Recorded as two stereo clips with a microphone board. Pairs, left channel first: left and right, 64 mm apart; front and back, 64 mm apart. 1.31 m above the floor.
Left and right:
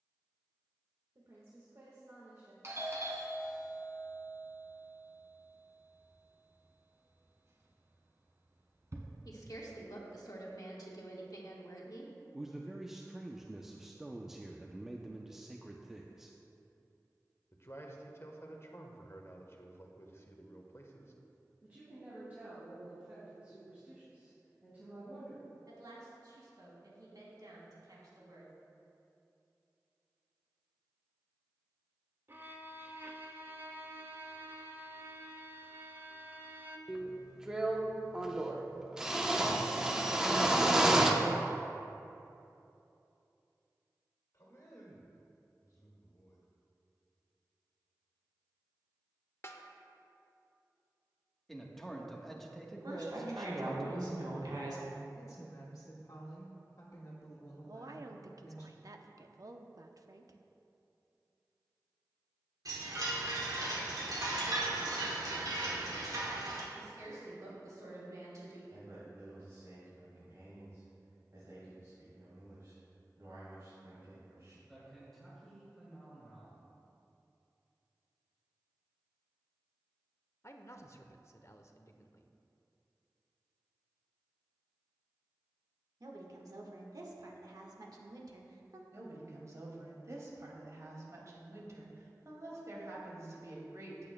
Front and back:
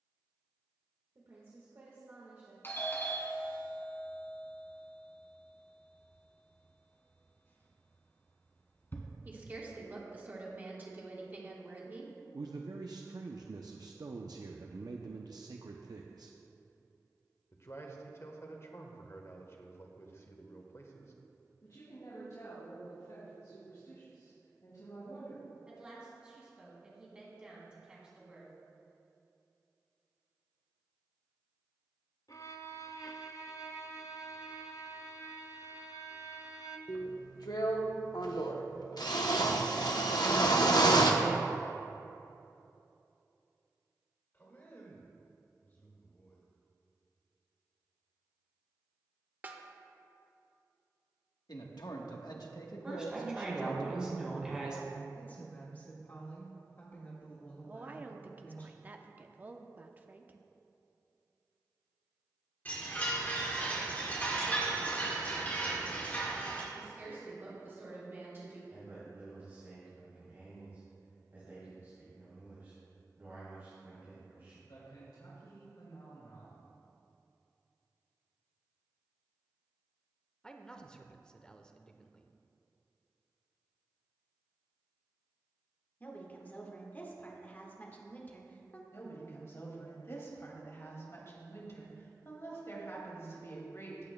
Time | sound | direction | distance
1.1 | a woman speaking | 130° right | 1.5 m
2.6 | a doorbell | 50° right | 1.4 m
9.2 | a woman speaking | 120° left | 1.6 m
12.3 | a man speaking | 170° right | 0.5 m
17.5 | a man speaking | 45° left | 1.1 m
21.6 | a woman speaking | 25° right | 2.5 m
25.7 | a woman speaking | 105° right | 3 m
32.3 | a violin | 30° right | 0.6 m
36.9 | a drill | 10° right | 0.8 m
44.3 | a man speaking | 55° left | 2.0 m
49.4 | a snare drum | 125° left | 0.7 m
51.5 | a man speaking | 5° left | 1.2 m
52.8 | a woman speaking | 105° right | 2.5 m
55.1 | a woman speaking | 50° left | 1.7 m
57.6 | a woman speaking | 115° right | 0.6 m
62.6 | a chime | 65° right | 2.5 m
66.7 | a woman speaking | 120° right | 3.5 m
68.7 | a man speaking | 130° right | 3.5 m
74.7 | a man speaking | 5° left | 2.5 m
80.4 | a man speaking | 75° left | 0.7 m
86.0 | a woman speaking | 65° right | 1.4 m
88.9 | a woman speaking | 45° right | 2 m